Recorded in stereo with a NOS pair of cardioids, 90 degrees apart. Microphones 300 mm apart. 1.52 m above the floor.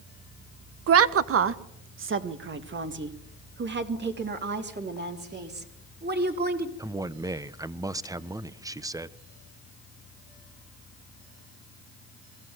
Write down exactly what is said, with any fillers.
Grandpapa, suddenly cried Phronsie, who hadn't taken her eyes from the man's face. What are you going to... Come what may, I must have money, she said.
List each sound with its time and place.
0.9 s a woman speaking: 50° right, 1.0 m; by 6.7 s 35° right, 4.5 m
6.8 s a man speaking: 10° right, 0.9 m